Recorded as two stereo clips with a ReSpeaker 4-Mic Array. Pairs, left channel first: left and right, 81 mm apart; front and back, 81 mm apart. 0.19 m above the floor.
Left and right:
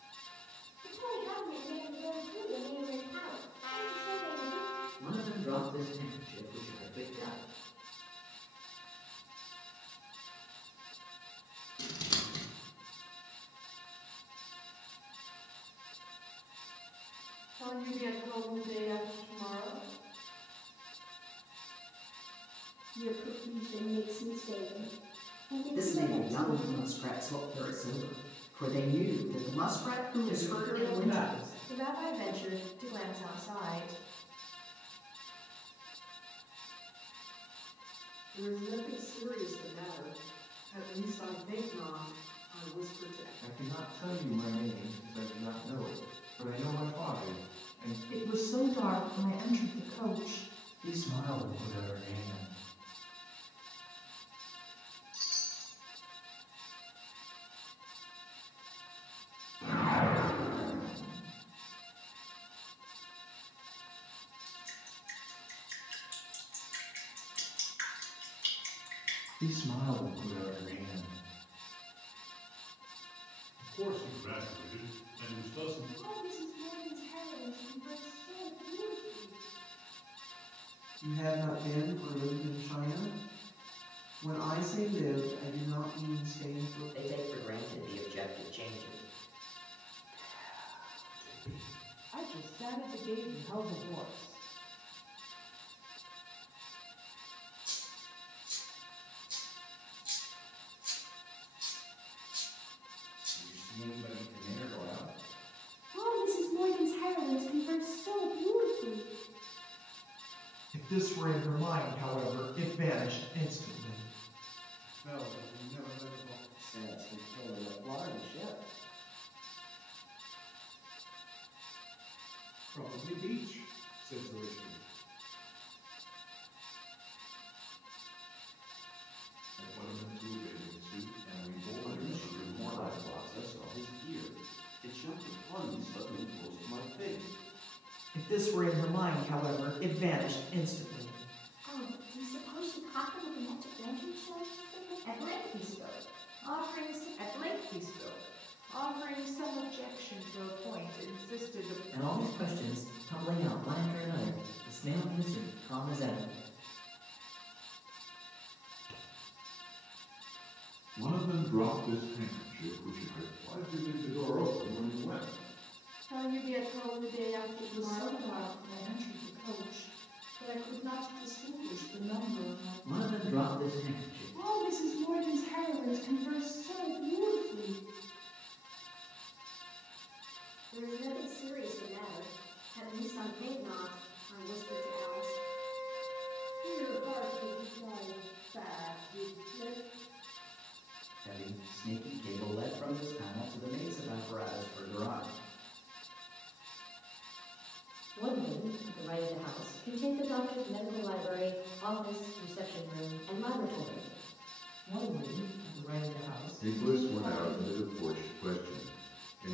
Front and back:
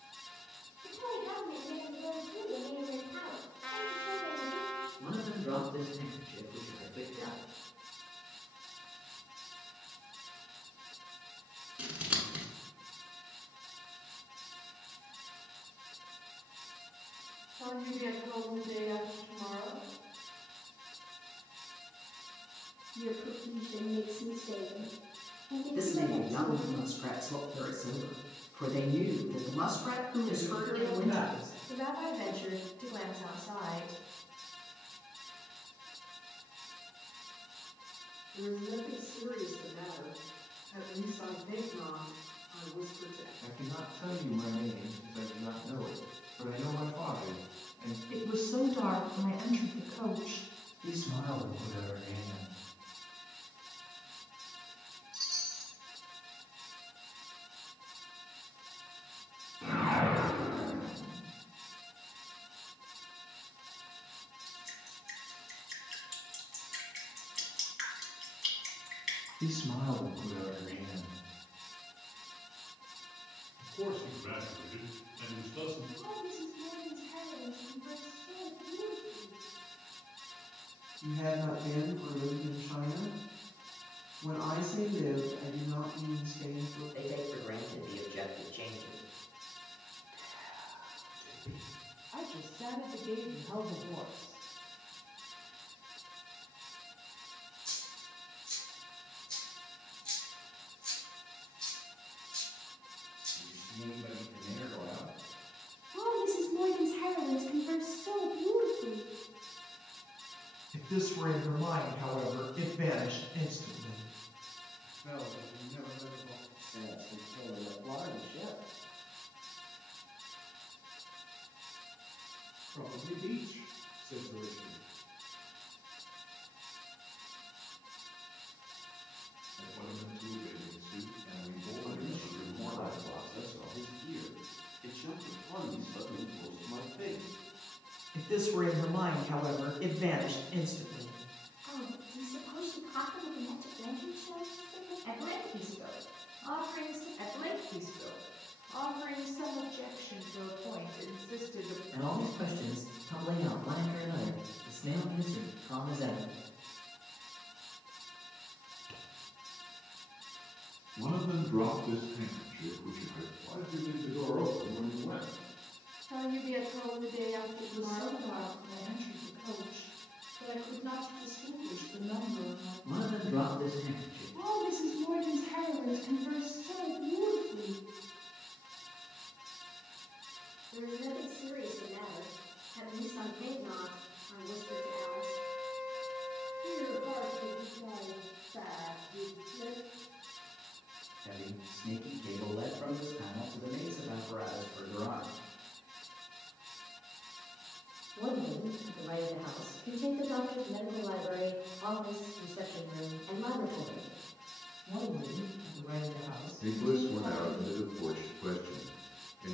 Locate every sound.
0.8 s a woman speaking: 55° right, 1.4 m; by 4.6 s 45° right, 3.5 m
3.6 s a trumpet: 75° left, 0.6 m
5.0 s a man speaking: 65° right, 2.0 m
11.8 s scissors: 105° left, 0.7 m
17.6 s a woman speaking: 160° right, 1.7 m
22.9 s a woman speaking: 95° right, 1.2 m
25.8 s a woman speaking: 95° left, 1.8 m
30.3 s a man speaking: 85° right, 1.5 m
31.7 s a woman speaking: 55° right, 1.1 m
38.3 s a woman speaking: 35° left, 1.3 m
43.4 s a man speaking: 115° right, 1.8 m
48.1 s a woman speaking: 75° left, 1.8 m
50.8 s a man speaking: 105° right, 1.8 m
55.1 s a chime: 165° left, 1.3 m
59.6 s a whoosh: 95° left, 0.9 m
64.5 s dripping: 95° right, 1.4 m
69.4 s a man speaking: 85° right, 1.0 m
73.6 s a man speaking: 110° right, 1.9 m
75.9 s a woman speaking: 175° left, 1.6 m
81.0 s a woman speaking: 130° right, 1.9 m
86.9 s a man speaking: 25° right, 1.1 m
90.1 s whispering: 135° right, 1.5 m
92.1 s a woman speaking: 115° right, 1.1 m
97.7 s a dropped coin: 80° right, 1.8 m
103.3 s a man speaking: 155° right, 1.6 m
105.9 s a woman speaking: 80° right, 1.2 m
110.7 s a man speaking: 55° left, 1.8 m
114.8 s a man speaking: 15° right, 1.9 m
116.6 s a man speaking: 150° right, 1.0 m
122.7 s a man speaking: 160° left, 1.4 m
129.6 s a man speaking: 40° right, 1.7 m
131.8 s a man speaking: 35° left, 1.1 m
138.1 s a man speaking: 110° left, 1.1 m
141.6 s a woman speaking: 25° left, 1.1 m
145.0 s a woman speaking: 100° right, 2 m
147.2 s a woman speaking: 30° right, 1.4 m
151.9 s a man speaking: 125° right, 1.6 m
158.9 s tapping: 85° left, 1.6 m
161.0 s a man speaking: 65° right, 1.3 m
163.4 s a man speaking: 25° right, 1.3 m
166.1 s a woman speaking: 65° right, 1.3 m
167.6 s a woman speaking: 60° right, 1.9 m
172.8 s a man speaking: 110° right, 1.3 m
174.3 s a woman speaking: 145° left, 1.0 m
180.7 s a woman speaking: 125° right, 1.2 m
184.7 s a flute: 95° right, 0.6 m
186.6 s a woman speaking: 20° right, 1.7 m
191.2 s a man speaking: 150° right, 1.2 m
198.2 s a woman speaking: 165° left, 1.8 m
204.9 s a woman speaking: 135° right, 1.8 m
206.6 s a man speaking: 100° left, 1.4 m